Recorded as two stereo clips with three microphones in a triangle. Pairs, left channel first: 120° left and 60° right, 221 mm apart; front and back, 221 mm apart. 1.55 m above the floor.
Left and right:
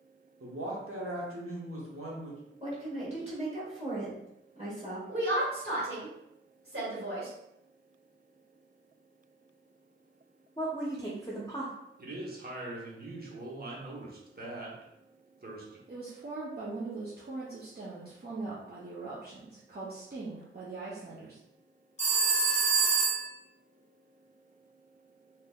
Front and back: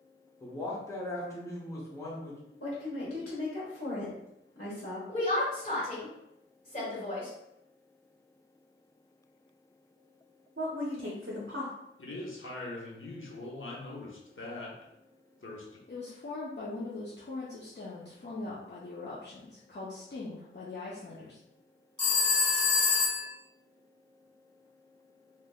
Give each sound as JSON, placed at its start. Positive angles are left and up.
{"t": 0.4, "sound": "a man speaking", "azimuth_deg": -75, "distance_m": 0.9}
{"t": 2.6, "sound": "a woman speaking", "azimuth_deg": 0, "distance_m": 1.2}
{"t": 5.1, "sound": "a woman speaking", "azimuth_deg": -50, "distance_m": 1.8}
{"t": 10.6, "sound": "a woman speaking", "azimuth_deg": -165, "distance_m": 0.6}
{"t": 12.0, "sound": "a man speaking", "azimuth_deg": -20, "distance_m": 0.8}
{"t": 15.9, "sound": "a woman speaking", "azimuth_deg": -25, "distance_m": 0.6}
{"t": 22.0, "sound": "a phone ringing", "azimuth_deg": 70, "distance_m": 1.3}